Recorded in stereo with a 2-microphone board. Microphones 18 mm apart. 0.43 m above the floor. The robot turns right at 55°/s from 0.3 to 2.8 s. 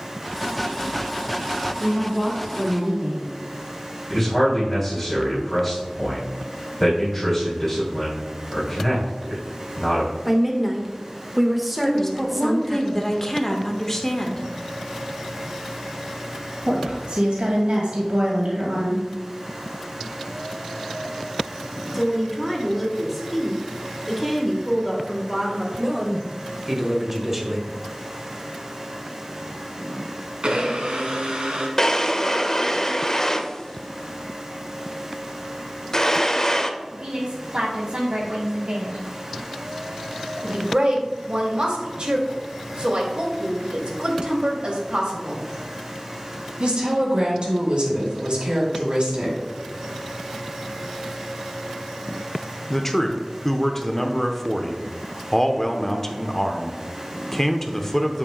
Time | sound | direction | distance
1.8 | a woman speaking | 140° left | 3.5 m
4.1 | a man speaking | 5° right (ahead or behind) | 3.5 m
10.2 | a woman speaking | 5° right (ahead or behind) | 1.1 m
11.8 | a woman speaking | 25° left (ahead or behind) | 1.1 m
16.6 | a woman speaking | 65° right (ahead or behind) | 2.0 m
21.9 | a woman speaking | centre (ahead or behind) | 1.6 m
25.8 | a man speaking | 15° right (ahead or behind) | 1.4 m
30.4 | a blender | 80° right | 1.6 m
31.8 | a drawer | 30° left (ahead or behind) | 0.6 m
36.9 | a woman speaking | 60° right (ahead or behind) | 3 m
40.4 | a woman speaking | 60° right (ahead or behind) | 2.0 m
46.6 | a woman speaking | 65° right (ahead or behind) | 3 m
52.7 | a man speaking | 20° left (ahead or behind) | 0.7 m